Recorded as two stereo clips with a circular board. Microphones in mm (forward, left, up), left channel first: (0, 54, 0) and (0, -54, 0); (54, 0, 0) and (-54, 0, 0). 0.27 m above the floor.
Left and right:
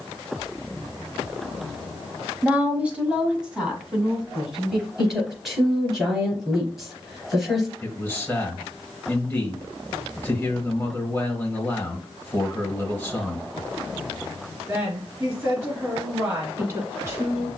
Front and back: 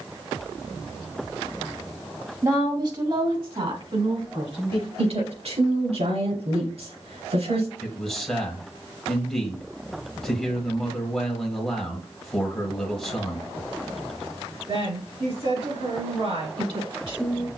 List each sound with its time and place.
2.4 s a woman speaking: 155° right, 1.6 m; by 4.9 s 175° right, 3 m
5.0 s a woman speaking: straight behind, 4 m
7.8 s a man speaking: 80° left, 1.3 m
14.7 s a woman speaking: 160° right, 3 m
16.6 s a woman speaking: 155° right, 2.5 m